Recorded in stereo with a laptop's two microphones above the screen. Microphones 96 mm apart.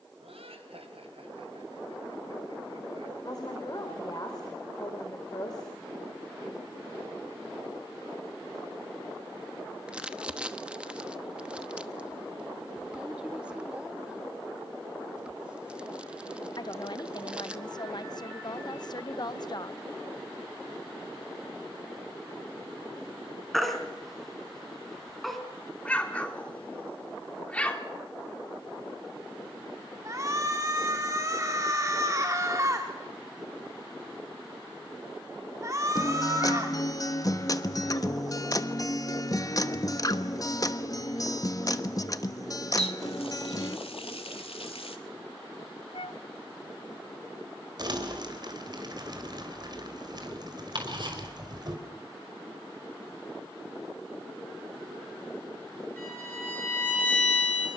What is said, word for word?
Was my girl, he asked, holding the purse. How did you get so loud? I don't know anything in London, so like Sir Dugald, that's Sir Dugald's job.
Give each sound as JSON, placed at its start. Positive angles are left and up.
{"t": 0.2, "sound": "laughter", "side_deg": -90, "distance_m": 4.0}
{"t": 3.2, "sound": "a woman speaking", "side_deg": 45, "distance_m": 4.0}
{"t": 9.9, "sound": "crumpling", "side_deg": -10, "distance_m": 1.1}
{"t": 16.6, "sound": "a woman speaking", "side_deg": 45, "distance_m": 0.7}
{"t": 23.5, "sound": "a baby crying", "side_deg": 0, "distance_m": 4.0}
{"t": 25.9, "sound": "an explosion", "side_deg": 15, "distance_m": 2.5}
{"t": 30.1, "sound": "a shout", "side_deg": -35, "distance_m": 2.0}
{"t": 36.0, "sound": "a guitar", "side_deg": 40, "distance_m": 1.2}
{"t": 42.8, "sound": "a running tap", "side_deg": 80, "distance_m": 1.9}
{"t": 45.9, "sound": "a flute", "side_deg": 70, "distance_m": 1.0}
{"t": 47.8, "sound": "crumpling", "side_deg": -50, "distance_m": 3.5}
{"t": 50.8, "sound": "ticking", "side_deg": -55, "distance_m": 5.5}
{"t": 56.0, "sound": "a violin", "side_deg": 20, "distance_m": 10.0}